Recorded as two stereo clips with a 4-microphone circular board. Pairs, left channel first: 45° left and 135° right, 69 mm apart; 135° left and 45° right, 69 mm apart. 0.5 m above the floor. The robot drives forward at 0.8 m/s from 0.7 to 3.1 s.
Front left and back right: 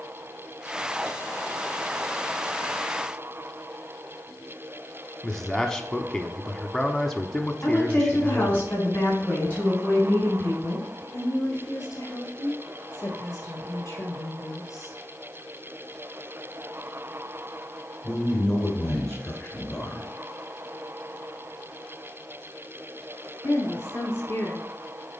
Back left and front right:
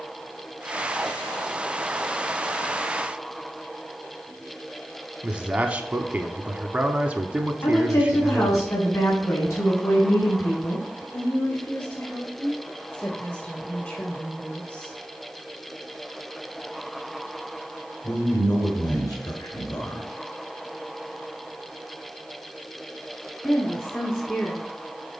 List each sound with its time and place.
5.2 s a man speaking: 30° right, 0.7 m
7.6 s a woman speaking: 105° left, 2.5 m
11.1 s a woman speaking: 80° left, 1.5 m
18.0 s a man speaking: 125° left, 1.9 m
23.4 s a woman speaking: 75° left, 1.0 m